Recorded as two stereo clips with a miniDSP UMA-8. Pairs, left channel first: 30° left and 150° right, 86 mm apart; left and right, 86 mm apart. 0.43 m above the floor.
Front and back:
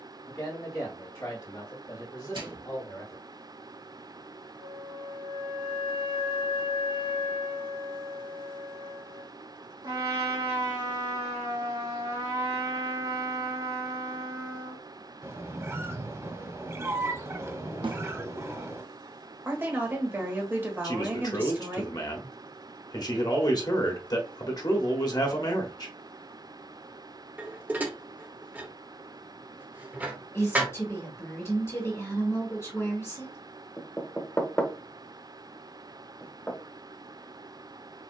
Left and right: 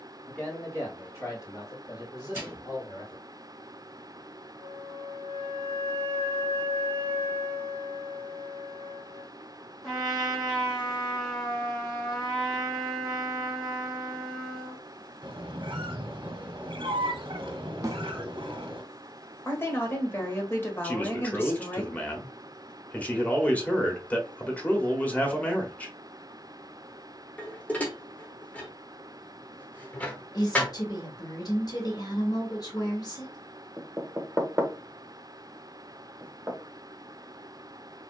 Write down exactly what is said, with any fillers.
Again and again they tried to melt it, but it resisted all their effort. Are they not invariably devouring and destroying? She was betrothed to the man, and she had always heard that a betrothal was half a marriage. Is it to be a burden to the animal which wears it?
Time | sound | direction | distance
0.3 | a man speaking | 25° left | 1.2 m
2.3 | a microwave | 150° right | 2.5 m
4.6 | a flute | 135° right | 2.5 m
9.8 | a trumpet | straight behind | 1.9 m
15.2 | a squeak | 95° right | 0.8 m
17.8 | a snare drum | 135° right | 0.6 m
19.4 | a woman speaking | 150° left | 1.3 m
20.8 | a man speaking | 20° left | 1.1 m
27.4 | dishes clattering | 150° left | 0.8 m
30.3 | a woman speaking | 80° left | 1.4 m
33.8 | knocking | 35° right | 0.8 m